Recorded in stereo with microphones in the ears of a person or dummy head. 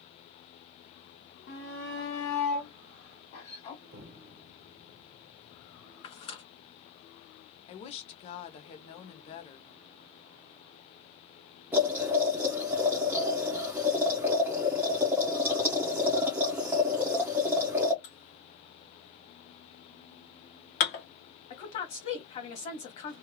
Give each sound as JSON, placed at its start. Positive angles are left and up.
{"t": 1.5, "sound": "a shout", "side_deg": 65, "distance_m": 1.6}
{"t": 3.9, "sound": "an explosion", "side_deg": -45, "distance_m": 0.8}
{"t": 6.0, "sound": "tearing paper", "side_deg": 30, "distance_m": 1.9}
{"t": 7.7, "sound": "a woman speaking", "side_deg": 40, "distance_m": 0.7}
{"t": 11.7, "sound": "boiling", "side_deg": -10, "distance_m": 0.7}
{"t": 18.0, "sound": "dishes clattering", "side_deg": 50, "distance_m": 1.5}
{"t": 21.5, "sound": "a woman speaking", "side_deg": 35, "distance_m": 1.6}